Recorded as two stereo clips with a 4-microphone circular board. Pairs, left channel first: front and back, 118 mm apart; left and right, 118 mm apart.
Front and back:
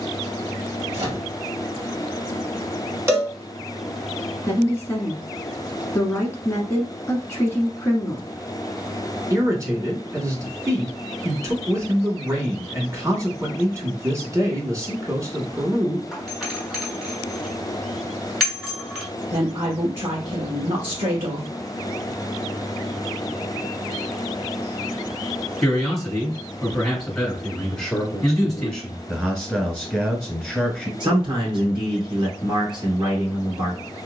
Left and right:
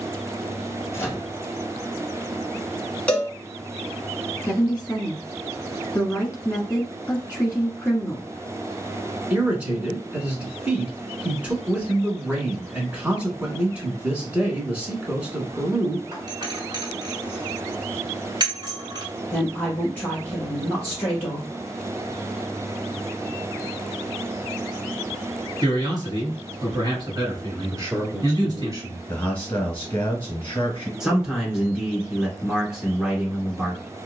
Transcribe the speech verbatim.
seventy-seven. The right method of treating criminal. Irritated at his defeat, he took with him the reins, and consequently to this day the seacoast of Peru. Then I won't try killing you, not stray dog. Curiosity, or perhaps a better feeling, induced him. The hostile scouts and sharpshooters. Sometimes, indeed, he left marks in writing on the bark.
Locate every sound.
0.9 s a microwave: 155° left, 2 m
3.1 s a cowbell: 155° left, 1.5 m
4.5 s a woman speaking: 40° left, 1.1 m
9.3 s a man speaking: 160° right, 1.3 m
16.1 s a doorbell: 90° right, 2 m
19.3 s a woman speaking: 165° left, 2 m
25.6 s a man speaking: 85° right, 2.0 m
27.7 s a man speaking: 75° right, 1.3 m
29.1 s a man speaking: 100° left, 1.0 m
31.0 s a man speaking: 170° right, 2 m